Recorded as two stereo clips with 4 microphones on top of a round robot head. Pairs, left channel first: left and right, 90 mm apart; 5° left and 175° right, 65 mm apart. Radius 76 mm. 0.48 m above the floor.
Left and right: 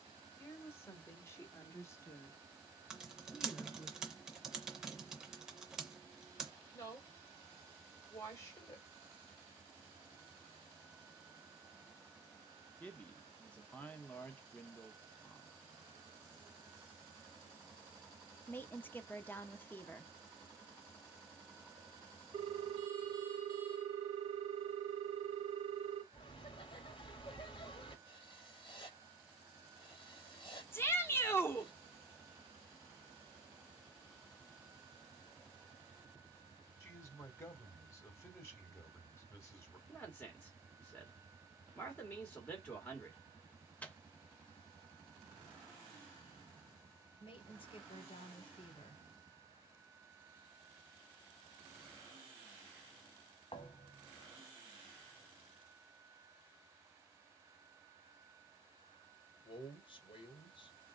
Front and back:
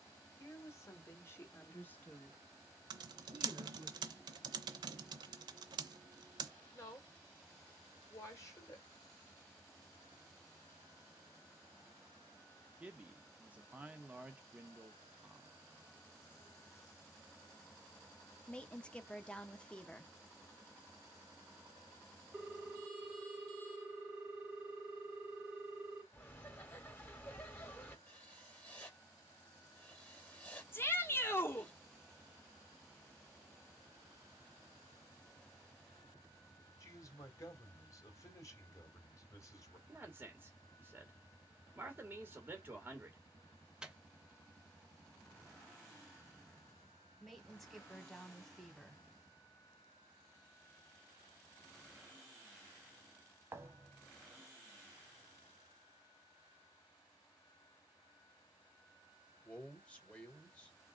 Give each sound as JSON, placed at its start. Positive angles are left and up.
{"t": 0.4, "sound": "a woman speaking", "azimuth_deg": 30, "distance_m": 2.0}
{"t": 2.9, "sound": "typing on a keyboard", "azimuth_deg": -175, "distance_m": 0.5}
{"t": 6.7, "sound": "a woman speaking", "azimuth_deg": 40, "distance_m": 2.5}
{"t": 12.8, "sound": "a man speaking", "azimuth_deg": 145, "distance_m": 0.9}
{"t": 18.5, "sound": "a woman speaking", "azimuth_deg": 55, "distance_m": 0.7}
{"t": 22.3, "sound": "a ringtone", "azimuth_deg": -100, "distance_m": 0.8}
{"t": 26.1, "sound": "laughter", "azimuth_deg": 65, "distance_m": 2.0}
{"t": 28.1, "sound": "writing", "azimuth_deg": 65, "distance_m": 2.5}
{"t": 30.7, "sound": "a shout", "azimuth_deg": 40, "distance_m": 1.5}
{"t": 36.8, "sound": "a man speaking", "azimuth_deg": 35, "distance_m": 2.5}
{"t": 39.9, "sound": "a man speaking", "azimuth_deg": 155, "distance_m": 1.5}
{"t": 43.8, "sound": "a microwave", "azimuth_deg": 135, "distance_m": 0.9}
{"t": 47.2, "sound": "a woman speaking", "azimuth_deg": 95, "distance_m": 1.7}
{"t": 53.5, "sound": "a thud", "azimuth_deg": 135, "distance_m": 0.7}
{"t": 59.5, "sound": "a man speaking", "azimuth_deg": 75, "distance_m": 1.9}